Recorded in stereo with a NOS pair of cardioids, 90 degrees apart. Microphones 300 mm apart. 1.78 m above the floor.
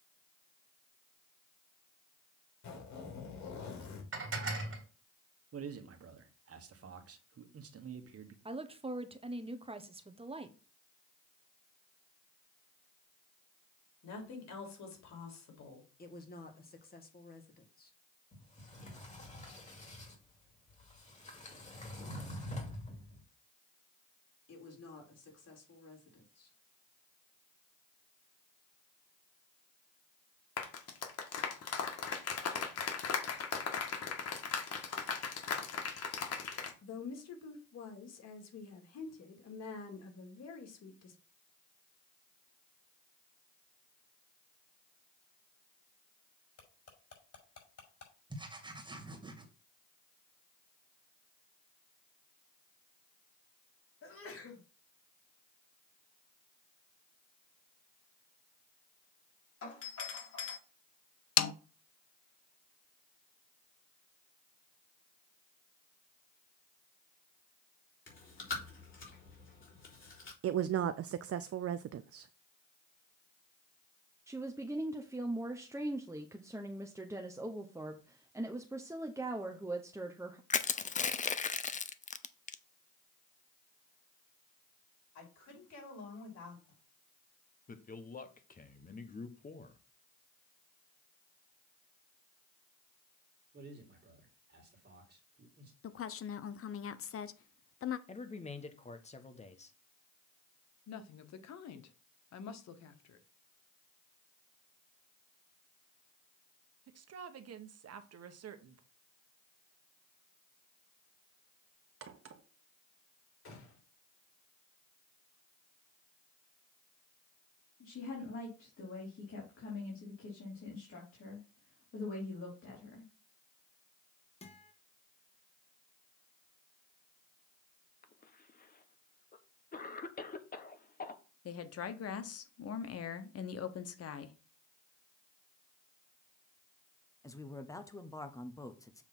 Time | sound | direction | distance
2.6 | a zipper | 65° left | 3 m
4.1 | dishes clattering | 45° right | 3 m
5.5 | a man speaking | 50° right | 1.6 m
8.4 | a woman speaking | 20° right | 1.2 m
14.0 | a woman speaking | 65° left | 3.5 m
16.0 | a woman speaking | 30° left | 2 m
18.3 | a sliding door | 25° left | 3 m
24.5 | a woman speaking | 55° left | 4 m
30.6 | a clap | 55° left | 1.8 m
36.8 | a woman speaking | 60° left | 2 m
46.6 | cutlery clinking | 55° left | 5.5 m
48.3 | writing | 15° right | 2.5 m
54.0 | a sneeze | 45° left | 3 m
59.6 | a doorbell | 50° left | 3 m
61.4 | a snare drum | 60° left | 0.5 m
68.1 | chewing | 45° left | 3.5 m
70.4 | a woman speaking | 50° right | 0.5 m
74.3 | a woman speaking | 10° right | 1.0 m
80.5 | crushing | 25° left | 0.7 m
85.2 | a woman speaking | 60° left | 5.5 m
87.7 | a man speaking | 30° left | 1.3 m
93.5 | a man speaking | 35° right | 2.5 m
95.8 | a woman speaking | 45° left | 0.9 m
98.1 | a man speaking | 25° left | 1.3 m
100.9 | a woman speaking | 60° left | 1.2 m
106.9 | a woman speaking | 55° right | 1.3 m
112.0 | a crack | 45° right | 1.5 m
113.5 | a gunshot | 45° left | 4 m
117.8 | a woman speaking | 45° left | 3.5 m
124.4 | a guitar | 20° left | 2.0 m
128.0 | a cough | 30° left | 1.2 m
131.4 | a woman speaking | 50° left | 1.2 m
137.2 | a man speaking | 10° left | 1.3 m